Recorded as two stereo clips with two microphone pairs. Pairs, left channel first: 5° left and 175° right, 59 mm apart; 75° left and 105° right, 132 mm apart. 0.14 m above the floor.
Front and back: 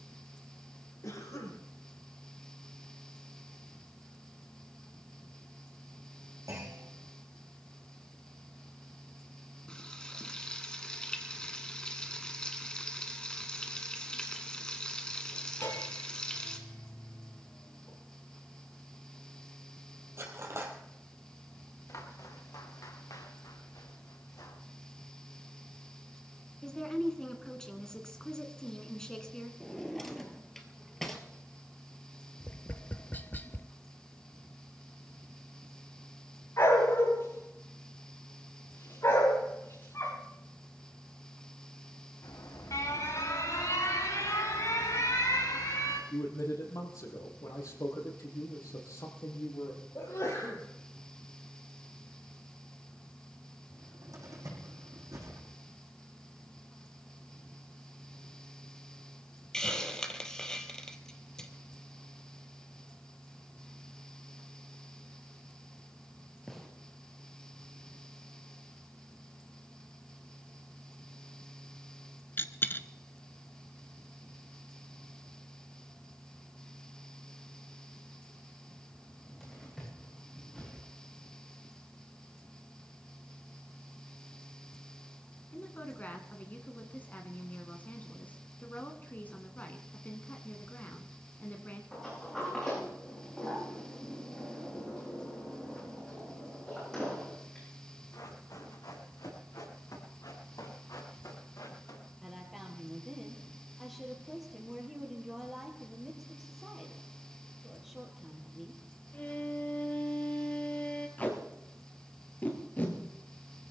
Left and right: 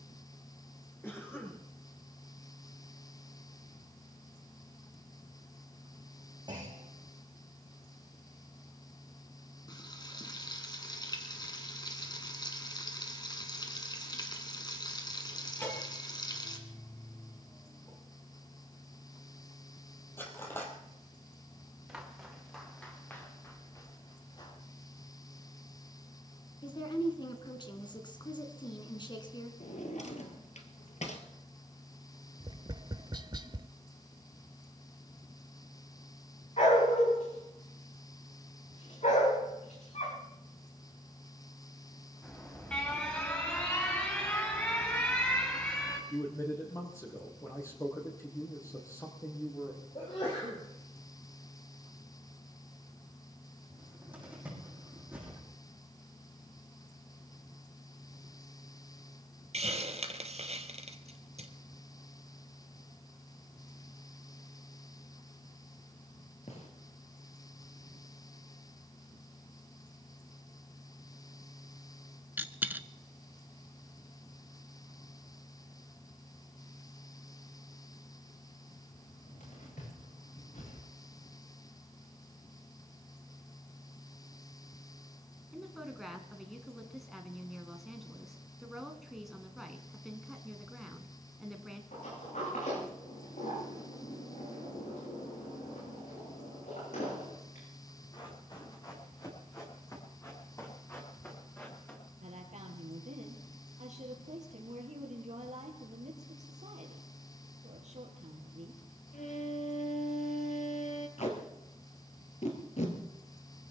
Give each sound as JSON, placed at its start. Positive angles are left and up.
{"t": 1.0, "sound": "a cough", "azimuth_deg": 5, "distance_m": 6.5}
{"t": 6.5, "sound": "a clunk", "azimuth_deg": -160, "distance_m": 5.5}
{"t": 9.7, "sound": "frying", "azimuth_deg": 70, "distance_m": 2.0}
{"t": 15.6, "sound": "a bell", "azimuth_deg": 5, "distance_m": 3.0}
{"t": 20.2, "sound": "cutlery clinking", "azimuth_deg": 150, "distance_m": 3.0}
{"t": 21.9, "sound": "footsteps", "azimuth_deg": -15, "distance_m": 5.0}
{"t": 26.6, "sound": "a woman speaking", "azimuth_deg": 80, "distance_m": 1.9}
{"t": 29.6, "sound": "a drawer", "azimuth_deg": 90, "distance_m": 2.0}
{"t": 32.4, "sound": "tapping", "azimuth_deg": -50, "distance_m": 0.7}
{"t": 36.6, "sound": "a dog barking", "azimuth_deg": 45, "distance_m": 5.5}
{"t": 42.2, "sound": "an alarm", "azimuth_deg": -5, "distance_m": 7.5}
{"t": 46.1, "sound": "a man speaking", "azimuth_deg": 10, "distance_m": 5.0}
{"t": 50.0, "sound": "a sneeze", "azimuth_deg": 30, "distance_m": 4.5}
{"t": 53.7, "sound": "a cupboard door", "azimuth_deg": 175, "distance_m": 6.0}
{"t": 59.5, "sound": "a hiss", "azimuth_deg": -75, "distance_m": 1.5}
{"t": 66.5, "sound": "a gunshot", "azimuth_deg": 90, "distance_m": 3.0}
{"t": 72.4, "sound": "a dropped coin", "azimuth_deg": -30, "distance_m": 0.6}
{"t": 78.9, "sound": "a cupboard door", "azimuth_deg": 95, "distance_m": 9.0}
{"t": 85.5, "sound": "a woman speaking", "azimuth_deg": -15, "distance_m": 1.5}
{"t": 91.9, "sound": "a sliding door", "azimuth_deg": 90, "distance_m": 10.0}
{"t": 98.1, "sound": "running footsteps", "azimuth_deg": 20, "distance_m": 6.0}
{"t": 102.2, "sound": "a woman speaking", "azimuth_deg": -85, "distance_m": 3.5}
{"t": 109.1, "sound": "a violin", "azimuth_deg": 70, "distance_m": 1.8}
{"t": 111.2, "sound": "tape being pulled", "azimuth_deg": 65, "distance_m": 3.0}